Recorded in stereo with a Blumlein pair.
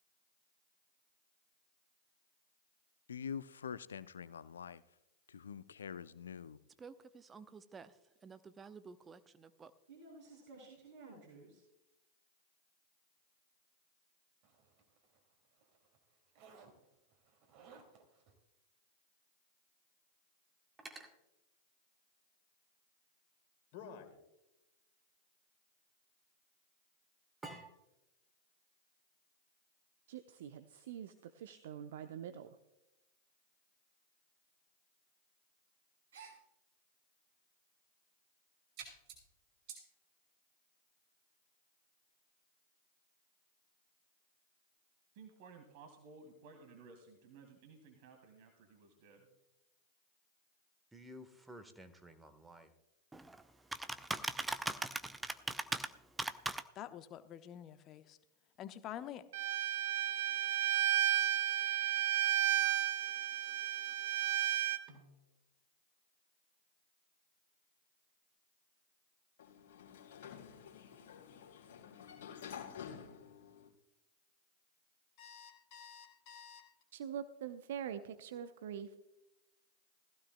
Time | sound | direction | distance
3.1 | a man speaking | 70° left | 0.5 m
6.7 | a woman speaking | 20° right | 0.7 m
9.9 | a woman speaking | 65° right | 5 m
14.4 | a zipper | 45° right | 2.5 m
20.8 | cutlery clinking | 15° right | 1.7 m
23.7 | a man speaking | 45° left | 2.5 m
27.4 | a thud | 15° right | 2.5 m
30.1 | a woman speaking | 55° right | 0.7 m
36.1 | a gasp | 65° right | 3 m
38.8 | a splash | 45° right | 5.5 m
45.1 | a man speaking | 50° right | 1.9 m
50.9 | a man speaking | 10° right | 1.4 m
53.1 | typing on a keyboard | 10° right | 0.6 m
56.8 | a woman speaking | 35° left | 0.9 m
59.3 | a violin | 55° right | 0.9 m
64.9 | a snare drum | 40° right | 4.5 m
69.4 | a sliding door | 60° left | 2.5 m
75.2 | an alarm clock | 40° left | 2.5 m
76.9 | a woman speaking | 55° right | 0.7 m